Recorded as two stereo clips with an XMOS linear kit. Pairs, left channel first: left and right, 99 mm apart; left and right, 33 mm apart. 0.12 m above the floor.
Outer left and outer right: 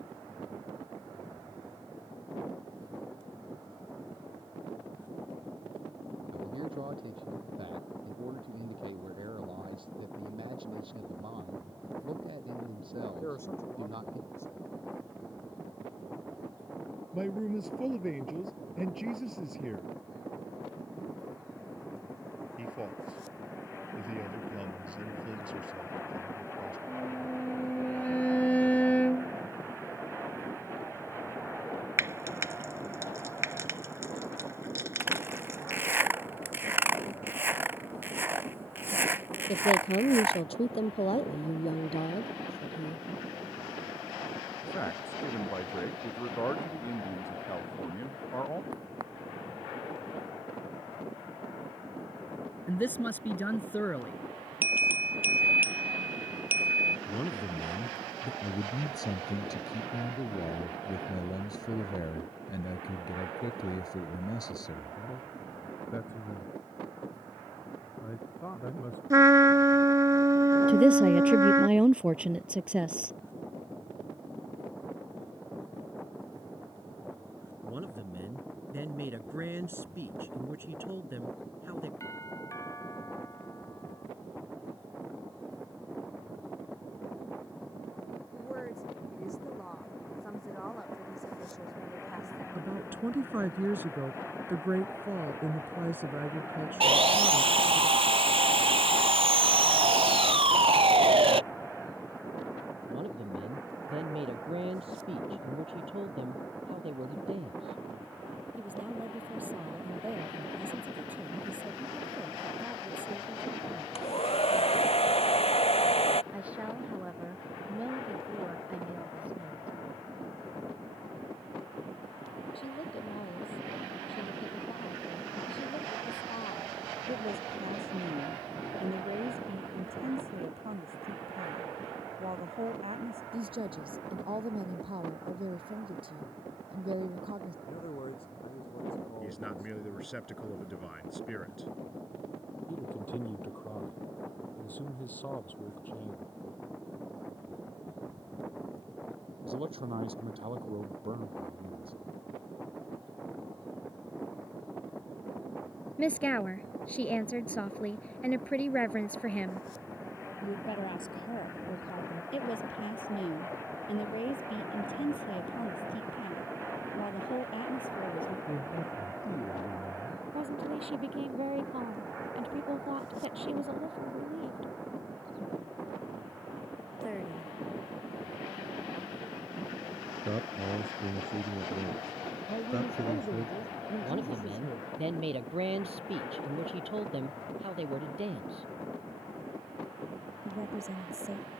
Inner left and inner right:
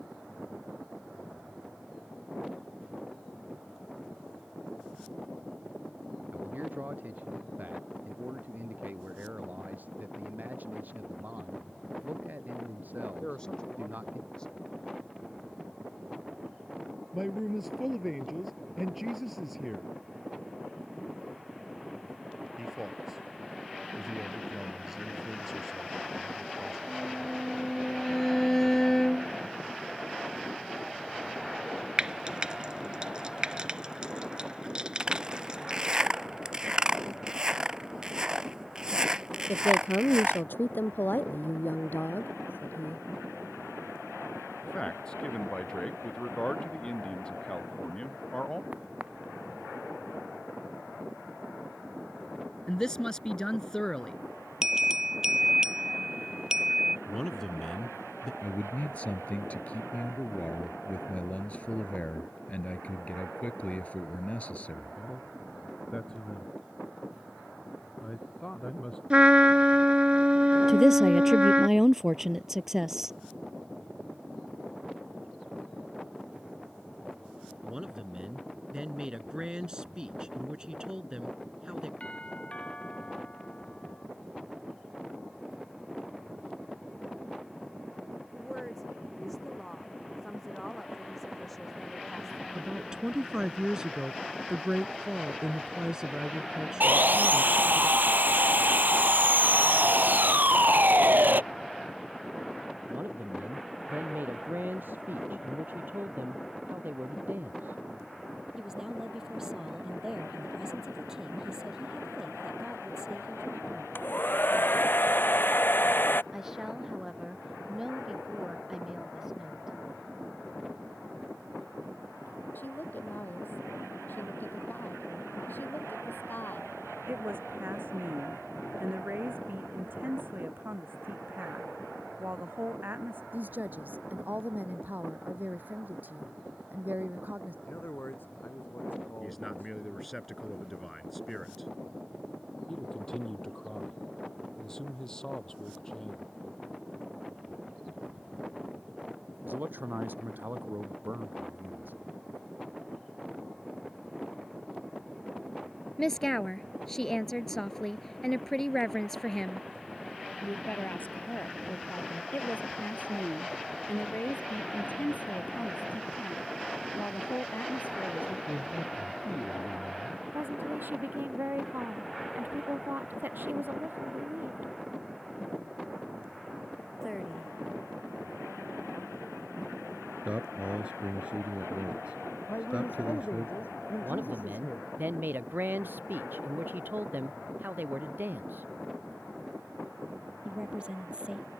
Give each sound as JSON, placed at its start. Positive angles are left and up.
{"t": 6.3, "sound": "a man speaking", "side_deg": -60}
{"t": 13.2, "sound": "a man speaking", "side_deg": 25}
{"t": 17.1, "sound": "a man speaking", "side_deg": -5}
{"t": 22.6, "sound": "a man speaking", "side_deg": -10}
{"t": 26.9, "sound": "a violin", "side_deg": 15}
{"t": 32.0, "sound": "frying", "side_deg": -25}
{"t": 35.0, "sound": "a zipper", "side_deg": -20}
{"t": 39.5, "sound": "a woman speaking", "side_deg": 75}
{"t": 44.6, "sound": "a man speaking", "side_deg": 25}
{"t": 48.7, "sound": "a crack", "side_deg": -40}
{"t": 52.7, "sound": "a man speaking", "side_deg": 20}
{"t": 54.6, "sound": "a bell", "side_deg": -20}
{"t": 57.1, "sound": "a man speaking", "side_deg": 15}
{"t": 58.4, "sound": "a man speaking", "side_deg": 40}
{"t": 65.0, "sound": "a man speaking", "side_deg": 20}
{"t": 69.1, "sound": "a trumpet", "side_deg": -35}
{"t": 70.7, "sound": "a woman speaking", "side_deg": -10}
{"t": 77.6, "sound": "a man speaking", "side_deg": -25}
{"t": 82.0, "sound": "a doorbell", "side_deg": 30}
{"t": 88.3, "sound": "a woman speaking", "side_deg": 0}
{"t": 92.5, "sound": "a woman speaking", "side_deg": -20}
{"t": 96.8, "sound": "sawing", "side_deg": -70}
{"t": 102.9, "sound": "a man speaking", "side_deg": -70}
{"t": 108.6, "sound": "a woman speaking", "side_deg": -15}
{"t": 114.0, "sound": "a hair dryer", "side_deg": 85}
{"t": 116.3, "sound": "a woman speaking", "side_deg": -15}
{"t": 122.5, "sound": "a woman speaking", "side_deg": 70}
{"t": 127.1, "sound": "a woman speaking", "side_deg": -80}
{"t": 133.3, "sound": "a woman speaking", "side_deg": -65}
{"t": 137.7, "sound": "a man speaking", "side_deg": 70}
{"t": 139.2, "sound": "a man speaking", "side_deg": 0}
{"t": 142.7, "sound": "a man speaking", "side_deg": 20}
{"t": 149.4, "sound": "a man speaking", "side_deg": -70}
{"t": 156.0, "sound": "a woman speaking", "side_deg": 15}
{"t": 160.4, "sound": "a woman speaking", "side_deg": 50}
{"t": 162.3, "sound": "a woman speaking", "side_deg": 60}
{"t": 168.5, "sound": "a man speaking", "side_deg": 30}
{"t": 170.3, "sound": "a woman speaking", "side_deg": -75}
{"t": 177.0, "sound": "a woman speaking", "side_deg": 0}
{"t": 180.2, "sound": "a man speaking", "side_deg": -40}
{"t": 182.5, "sound": "a man speaking", "side_deg": 75}
{"t": 184.0, "sound": "a man speaking", "side_deg": -80}
{"t": 190.4, "sound": "a woman speaking", "side_deg": -30}